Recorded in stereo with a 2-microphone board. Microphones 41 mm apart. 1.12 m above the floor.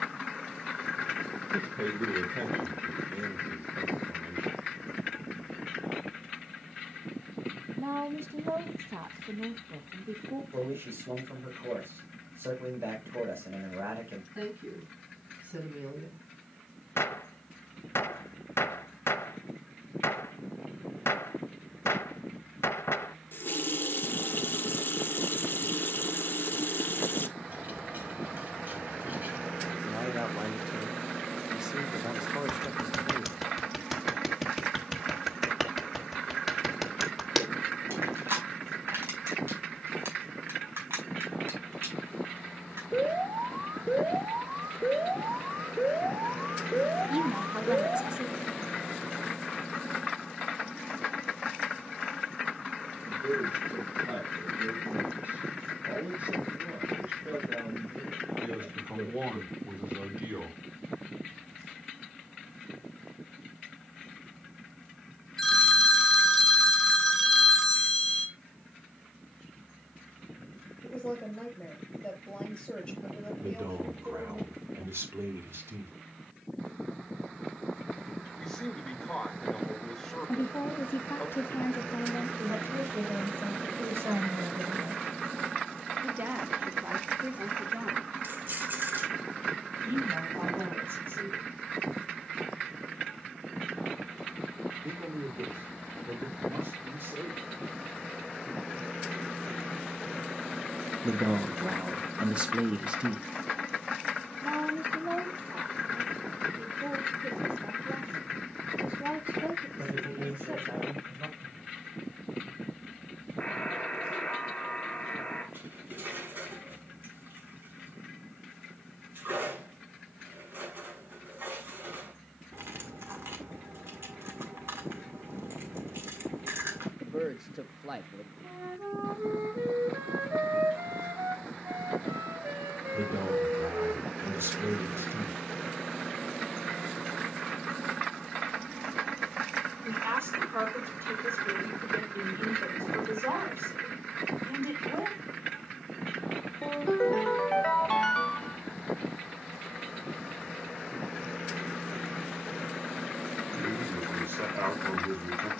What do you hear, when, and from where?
1.5 s a man speaking: 45° right (ahead or behind), 1.6 m
7.8 s a woman speaking: 80° right, 0.9 m
10.5 s a man speaking: 75° right (ahead or behind), 5 m
14.3 s a woman speaking: 35° right (ahead or behind), 8 m
17.0 s a gunshot: 75° left (ahead or behind), 0.7 m
23.3 s a running tap: 50° left (ahead or behind), 0.5 m
27.4 s a dropped coin: 45° right (ahead or behind), 8 m
29.9 s a man speaking: 20° right (ahead or behind), 1.2 m
32.5 s a clap: 5° right (ahead or behind), 1.4 m
37.9 s crushing: 75° right (ahead or behind), 5.5 m
42.9 s an alarm: 35° right (ahead or behind), 2.5 m
47.1 s a woman speaking: 25° right (ahead or behind), 1.0 m
53.0 s a man speaking: 40° right (ahead or behind), 7.5 m
58.4 s a man speaking: 35° right (ahead or behind), 4.5 m
65.4 s a phone ringing: 5° left (ahead or behind), 1.2 m
70.8 s a woman speaking: 25° left (ahead or behind), 5 m
73.4 s a man speaking: 85° right, 2.5 m
78.3 s a man speaking: 10° left (ahead or behind), 2 m
80.3 s a woman speaking: 60° left (ahead or behind), 0.9 m
82.4 s a woman speaking: 75° right (ahead or behind), 5.5 m
86.0 s a woman speaking: 40° right (ahead or behind), 1.1 m
88.2 s keys jangling: 55° right (ahead or behind), 2.5 m
89.8 s a woman speaking: 70° right (ahead or behind), 4 m
94.8 s a man speaking: 80° right, 3 m
101.0 s a man speaking: 25° right (ahead or behind), 0.9 m
104.4 s a woman speaking: 45° right (ahead or behind), 7.5 m
109.8 s a man speaking: 70° right (ahead or behind), 6 m
113.4 s a buzzer: 25° left (ahead or behind), 3.5 m
115.5 s cutlery clinking: 55° right (ahead or behind), 6.5 m
122.5 s cutlery clinking: 80° right, 1.9 m
127.0 s a man speaking: 10° right (ahead or behind), 0.6 m
128.4 s a flute: 80° right, 1.9 m
132.9 s a man speaking: 75° right (ahead or behind), 4 m
139.8 s a woman speaking: 75° right (ahead or behind), 4.5 m
146.6 s a ringtone: 20° left (ahead or behind), 0.7 m
153.5 s a man speaking: 70° right (ahead or behind), 4 m